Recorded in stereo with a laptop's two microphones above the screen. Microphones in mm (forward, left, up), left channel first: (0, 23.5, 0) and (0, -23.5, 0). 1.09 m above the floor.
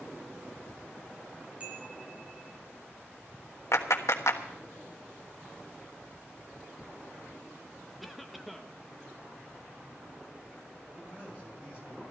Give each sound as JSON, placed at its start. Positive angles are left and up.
{"t": 1.6, "sound": "a chime", "side_deg": -25, "distance_m": 1.6}
{"t": 3.7, "sound": "a clap", "side_deg": 70, "distance_m": 1.3}
{"t": 8.0, "sound": "a cough", "side_deg": 0, "distance_m": 1.6}
{"t": 10.9, "sound": "a man speaking", "side_deg": -25, "distance_m": 5.5}